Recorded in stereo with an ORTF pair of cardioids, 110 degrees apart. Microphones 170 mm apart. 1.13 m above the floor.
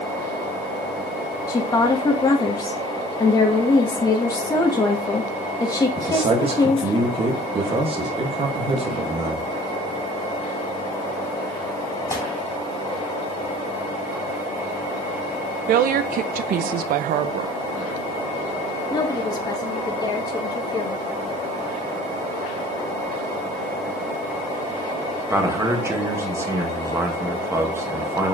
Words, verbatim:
She thought of her brothers, and their release made her so joyful that she kissed the king's... to communicate with us is incomprehensible now. Failure kicked to pieces by Harborough. Nobody was present who could dare to interfere with them. About a hundred juniors and seniors resigned from their clubs, and finally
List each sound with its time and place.
1.5 s a woman speaking: 20° left, 1.3 m
6.0 s a man speaking: 35° right, 1.7 m
12.1 s tearing paper: 15° left, 2.5 m
15.7 s a woman speaking: 60° right, 0.6 m
18.9 s a woman speaking: 25° left, 1.4 m
25.3 s a man speaking: 15° right, 1.6 m